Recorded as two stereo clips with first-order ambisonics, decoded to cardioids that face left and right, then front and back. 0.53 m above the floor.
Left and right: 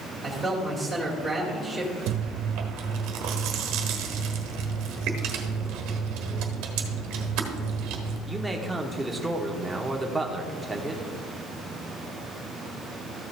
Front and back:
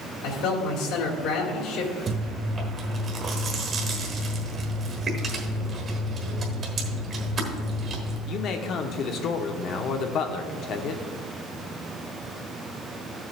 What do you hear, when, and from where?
0.2 s a man speaking: 5° right, 2 m
2.1 s chewing: 115° right, 1.3 m
8.3 s a man speaking: 10° right, 0.9 m